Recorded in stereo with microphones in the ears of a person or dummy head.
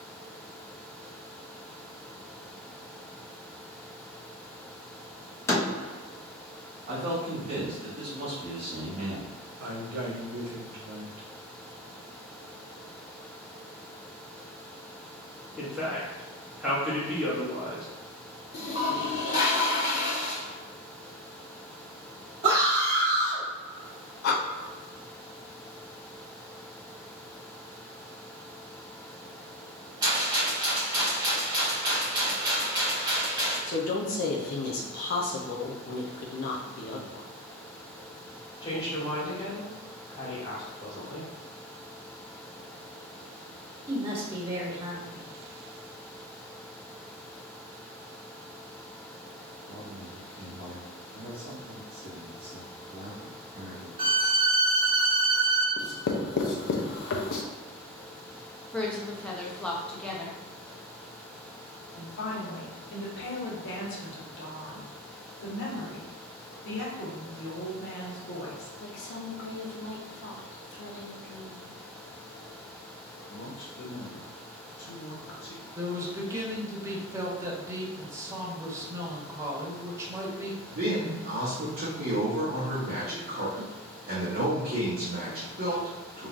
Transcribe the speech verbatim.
I felt convinced that this must be the same man. I am going with him tonight. In fact, how could it be otherwise? So don't say a thing is possible when it could not be otherwise. Changed your mind again? Patty asked pleasantly. He must be very hungry. Birds of a feather flock together. And finally, in the pale advancement of dawn, the memory, the echoing of the old man's voice, like some grain of light thought threading through. Most there was beginning to be felt that deep and somber melancholy, which might be. Then Ozma took me over on her magic carpet, and the Gnome King's magic belt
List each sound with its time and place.
5.5 s a door slam: 20° left (ahead or behind), 0.9 m
6.9 s a man speaking: 45° right (ahead or behind), 1.6 m
9.6 s a man speaking: 65° right (ahead or behind), 1.0 m
15.6 s a man speaking: 5° right (ahead or behind), 1.7 m
18.5 s a toilet flushing: 70° left (ahead or behind), 1.3 m
22.4 s a scream: 35° right (ahead or behind), 1.8 m
24.2 s breathing: 55° left (ahead or behind), 0.6 m
30.0 s a rattle: 25° right (ahead or behind), 1.4 m
33.7 s a woman speaking: 45° left (ahead or behind), 0.7 m
38.6 s a woman speaking: 25° left (ahead or behind), 1.6 m
43.9 s a woman speaking: 15° right (ahead or behind), 1.0 m
49.7 s a man speaking: 30° right (ahead or behind), 1.6 m
54.0 s a violin: 25° right (ahead or behind), 1.1 m
55.8 s writing: 70° left (ahead or behind), 0.6 m
58.7 s a woman speaking: 5° left (ahead or behind), 0.8 m
62.0 s a woman speaking: 75° left (ahead or behind), 1.5 m
68.8 s a woman speaking: 70° left (ahead or behind), 1.1 m
73.3 s a man speaking: 70° left (ahead or behind), 0.9 m
75.8 s a man speaking: 15° right (ahead or behind), 1.1 m
80.7 s a man speaking: 55° right (ahead or behind), 1.3 m